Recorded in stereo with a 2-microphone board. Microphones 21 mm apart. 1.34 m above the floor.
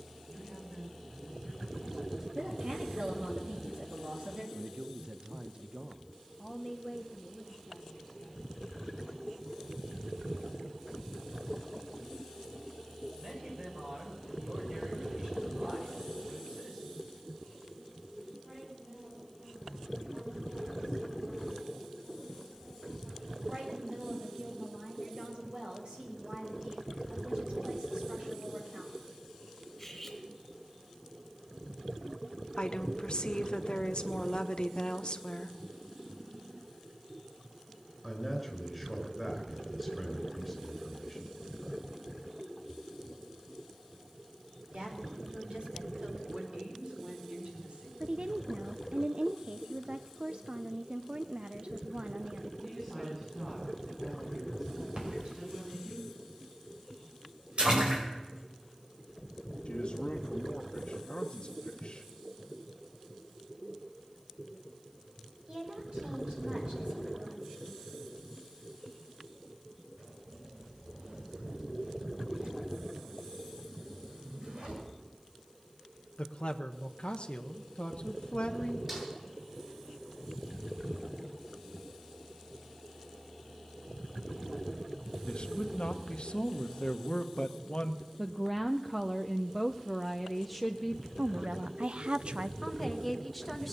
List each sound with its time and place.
0.3 s a man speaking: 15° right (ahead or behind), 9.5 m
2.4 s a woman speaking: 75° right (ahead or behind), 2.5 m
4.5 s a man speaking: 55° right (ahead or behind), 0.6 m
6.4 s a woman speaking: 20° left (ahead or behind), 1.3 m
13.2 s a man speaking: 45° right (ahead or behind), 6.5 m
18.4 s a woman speaking: 25° right (ahead or behind), 9.5 m
23.5 s a woman speaking: 55° right (ahead or behind), 5 m
29.8 s cutlery clinking: 5° left (ahead or behind), 3.5 m
32.6 s a woman speaking: 55° left (ahead or behind), 1.1 m
38.0 s a man speaking: centre (ahead or behind), 5 m
44.7 s a woman speaking: 75° right (ahead or behind), 5 m
46.3 s a woman speaking: 65° right (ahead or behind), 4.5 m
48.0 s a woman speaking: 55° right (ahead or behind), 0.5 m
52.6 s a woman speaking: 10° right (ahead or behind), 10 m
55.0 s a splash: 60° right (ahead or behind), 5 m
59.6 s a man speaking: 65° left (ahead or behind), 1.0 m
65.5 s a woman speaking: 80° right, 7 m
70.0 s a zipper: 60° right (ahead or behind), 7 m
76.2 s a man speaking: 65° left (ahead or behind), 0.7 m
78.9 s a snare drum: 25° right (ahead or behind), 8 m
85.3 s a man speaking: 55° left (ahead or behind), 1.1 m
88.2 s a woman speaking: 5° right (ahead or behind), 0.5 m
91.2 s a woman speaking: 60° right (ahead or behind), 0.6 m
92.6 s a woman speaking: 5° left (ahead or behind), 1.2 m